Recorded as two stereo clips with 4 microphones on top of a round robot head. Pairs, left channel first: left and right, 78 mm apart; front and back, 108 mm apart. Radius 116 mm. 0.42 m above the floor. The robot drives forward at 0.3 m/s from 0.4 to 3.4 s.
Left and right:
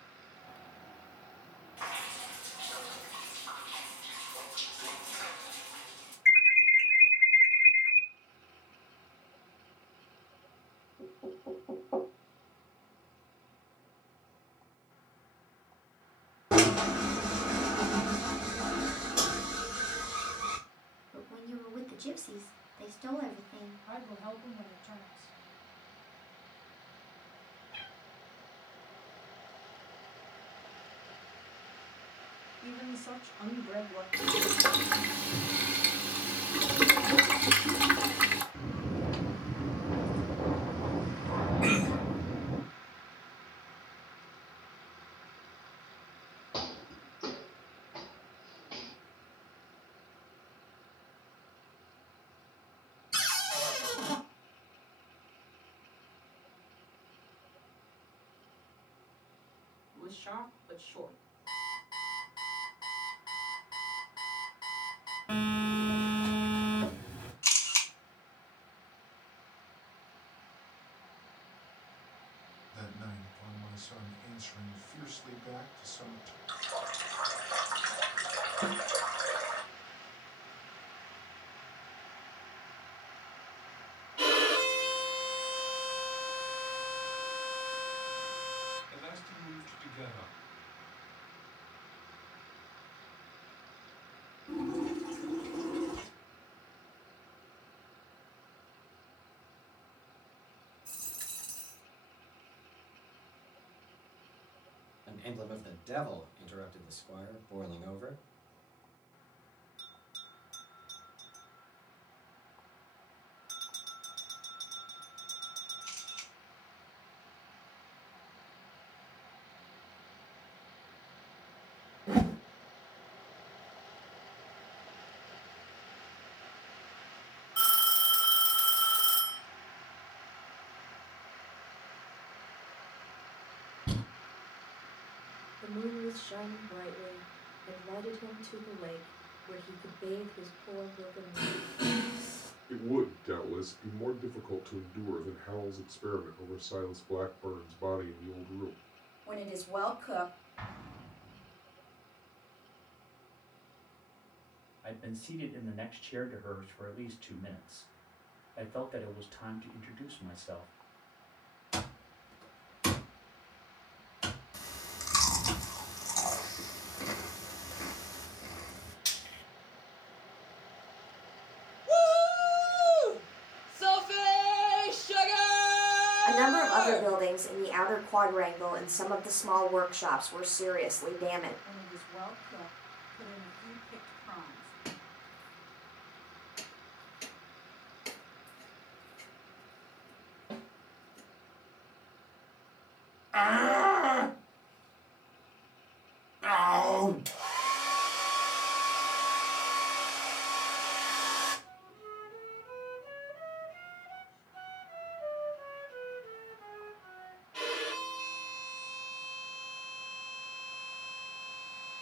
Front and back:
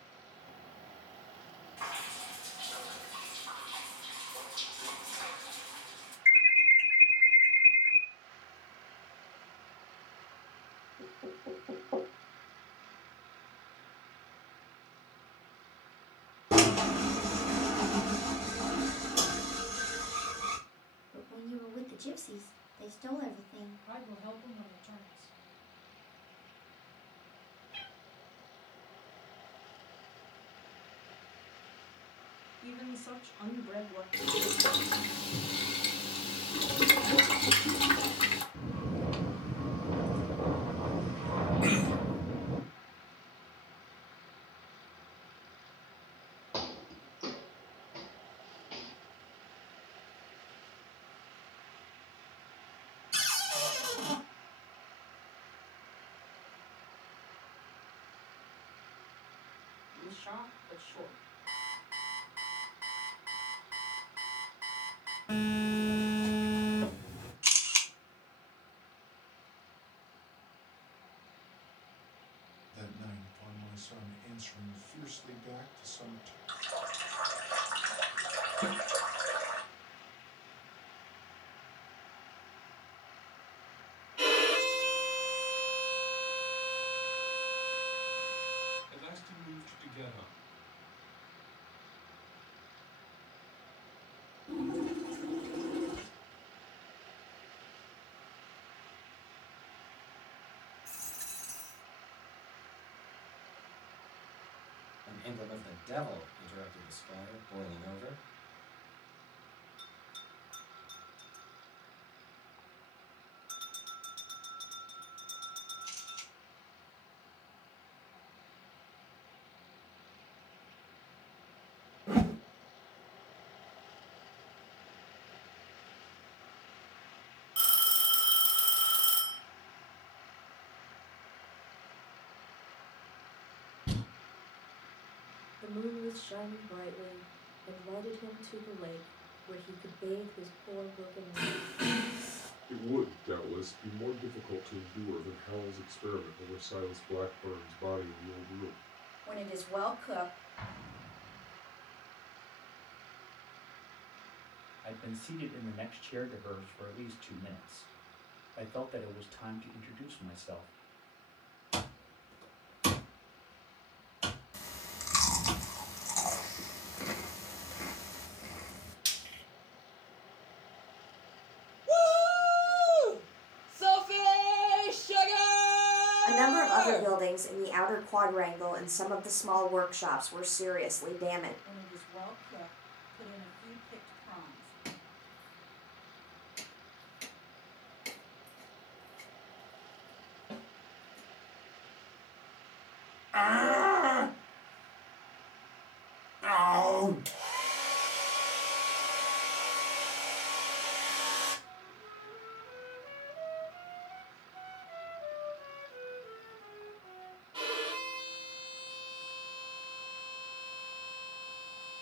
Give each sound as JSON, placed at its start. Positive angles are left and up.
{"t": 1.8, "sound": "dripping", "azimuth_deg": -135, "distance_m": 1.4}
{"t": 6.2, "sound": "an alarm", "azimuth_deg": -170, "distance_m": 1.7}
{"t": 11.0, "sound": "knocking", "azimuth_deg": 165, "distance_m": 1.0}
{"t": 16.5, "sound": "a drill", "azimuth_deg": -170, "distance_m": 1.1}
{"t": 21.1, "sound": "a woman speaking", "azimuth_deg": -25, "distance_m": 1.2}
{"t": 23.9, "sound": "a woman speaking", "azimuth_deg": -145, "distance_m": 1.3}
{"t": 27.7, "sound": "a cat meowing", "azimuth_deg": 175, "distance_m": 1.8}
{"t": 32.6, "sound": "a woman speaking", "azimuth_deg": -120, "distance_m": 1.3}
{"t": 34.1, "sound": "boiling", "azimuth_deg": -25, "distance_m": 0.5}
{"t": 38.5, "sound": "snoring", "azimuth_deg": 145, "distance_m": 1.1}
{"t": 41.6, "sound": "throat clearing", "azimuth_deg": 165, "distance_m": 1.2}
{"t": 46.5, "sound": "footsteps", "azimuth_deg": 110, "distance_m": 1.0}
{"t": 53.1, "sound": "a cupboard door", "azimuth_deg": 175, "distance_m": 1.6}
{"t": 59.9, "sound": "a woman speaking", "azimuth_deg": -140, "distance_m": 1.5}
{"t": 61.5, "sound": "an alarm clock", "azimuth_deg": 110, "distance_m": 0.8}
{"t": 65.3, "sound": "a phone buzzing", "azimuth_deg": 30, "distance_m": 1.0}
{"t": 67.4, "sound": "a camera shutter", "azimuth_deg": 120, "distance_m": 0.6}
{"t": 72.7, "sound": "a man speaking", "azimuth_deg": 175, "distance_m": 1.8}
{"t": 76.5, "sound": "a running tap", "azimuth_deg": -120, "distance_m": 1.2}
{"t": 78.6, "sound": "a snare drum", "azimuth_deg": -135, "distance_m": 1.8}
{"t": 84.2, "sound": "a violin", "azimuth_deg": -140, "distance_m": 1.2}
{"t": 88.9, "sound": "a man speaking", "azimuth_deg": 170, "distance_m": 1.9}
{"t": 94.5, "sound": "a splash", "azimuth_deg": -160, "distance_m": 1.8}
{"t": 100.8, "sound": "a dropped coin", "azimuth_deg": -120, "distance_m": 0.8}
{"t": 105.1, "sound": "a man speaking", "azimuth_deg": -130, "distance_m": 1.4}
{"t": 109.8, "sound": "a bell", "azimuth_deg": 180, "distance_m": 1.8}
{"t": 115.8, "sound": "a camera shutter", "azimuth_deg": -160, "distance_m": 1.2}
{"t": 122.1, "sound": "a whoosh", "azimuth_deg": -120, "distance_m": 0.8}
{"t": 127.6, "sound": "a phone ringing", "azimuth_deg": 145, "distance_m": 1.0}
{"t": 133.9, "sound": "crumpling", "azimuth_deg": -130, "distance_m": 0.5}
{"t": 135.6, "sound": "a woman speaking", "azimuth_deg": 135, "distance_m": 1.3}
{"t": 141.3, "sound": "throat clearing", "azimuth_deg": 95, "distance_m": 1.3}
{"t": 142.7, "sound": "a man speaking", "azimuth_deg": 180, "distance_m": 1.6}
{"t": 149.3, "sound": "a woman speaking", "azimuth_deg": 105, "distance_m": 1.5}
{"t": 150.6, "sound": "an explosion", "azimuth_deg": -150, "distance_m": 1.4}
{"t": 154.8, "sound": "a man speaking", "azimuth_deg": -170, "distance_m": 1.8}
{"t": 161.7, "sound": "an alarm clock", "azimuth_deg": 180, "distance_m": 1.1}
{"t": 164.5, "sound": "chewing", "azimuth_deg": 60, "distance_m": 0.6}
{"t": 169.1, "sound": "frying", "azimuth_deg": 135, "distance_m": 0.9}
{"t": 171.9, "sound": "a shout", "azimuth_deg": 160, "distance_m": 1.5}
{"t": 176.2, "sound": "a woman speaking", "azimuth_deg": -145, "distance_m": 0.9}
{"t": 181.6, "sound": "a woman speaking", "azimuth_deg": -170, "distance_m": 1.8}
{"t": 184.8, "sound": "chopping", "azimuth_deg": 175, "distance_m": 1.4}
{"t": 190.5, "sound": "a snare drum", "azimuth_deg": -130, "distance_m": 0.6}
{"t": 193.3, "sound": "a shout", "azimuth_deg": -145, "distance_m": 0.8}
{"t": 197.2, "sound": "a hair dryer", "azimuth_deg": 170, "distance_m": 1.6}
{"t": 201.7, "sound": "a flute", "azimuth_deg": -175, "distance_m": 1.7}
{"t": 207.5, "sound": "a violin", "azimuth_deg": 170, "distance_m": 0.8}